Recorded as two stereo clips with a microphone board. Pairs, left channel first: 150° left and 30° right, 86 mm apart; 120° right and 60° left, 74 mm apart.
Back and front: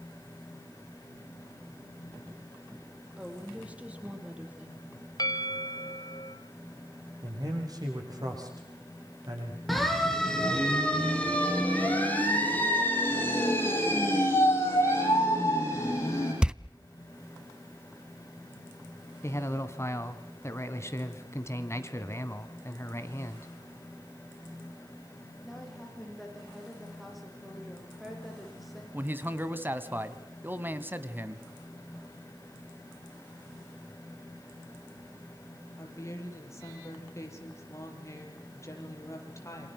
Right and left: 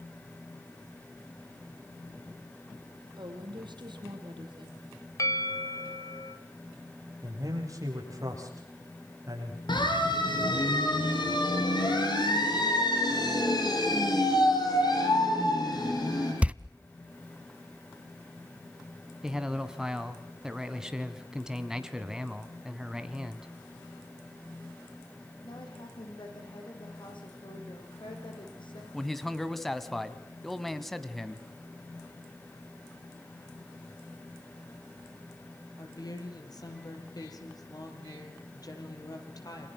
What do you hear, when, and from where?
3.2 s a woman speaking: 45° left, 6 m
5.2 s a bell: 170° right, 2.5 m
7.2 s a man speaking: 15° left, 8 m
9.7 s a siren: 120° right, 5.5 m; by 16.3 s 155° right, 11 m
16.4 s a door slam: 30° left, 0.8 m
19.2 s a man speaking: 135° left, 1.9 m
25.4 s a woman speaking: 120° right, 9.5 m
28.9 s a man speaking: 35° right, 1.7 m
35.8 s a woman speaking: 155° right, 6 m